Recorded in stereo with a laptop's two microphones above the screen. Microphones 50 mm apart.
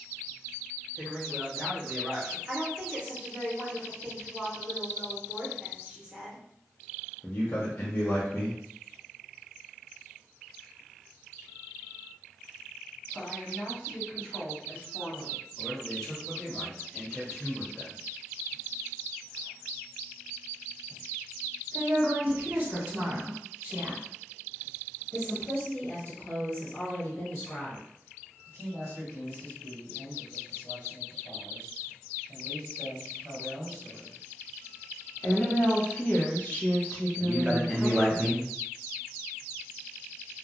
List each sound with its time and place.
1.0 s a man speaking: 40° right (ahead or behind), 0.7 m
2.5 s a woman speaking: 25° right (ahead or behind), 0.9 m
7.2 s a man speaking: 40° left (ahead or behind), 0.6 m
13.1 s a woman speaking: 35° left (ahead or behind), 1.3 m
15.6 s a man speaking: 15° left (ahead or behind), 1.1 m
21.7 s a woman speaking: 35° right (ahead or behind), 1.1 m
25.1 s a woman speaking: 30° left (ahead or behind), 1.3 m
28.5 s a man speaking: 55° left (ahead or behind), 1.1 m
35.2 s a woman speaking: 35° left (ahead or behind), 0.6 m
37.2 s a man speaking: 10° right (ahead or behind), 0.7 m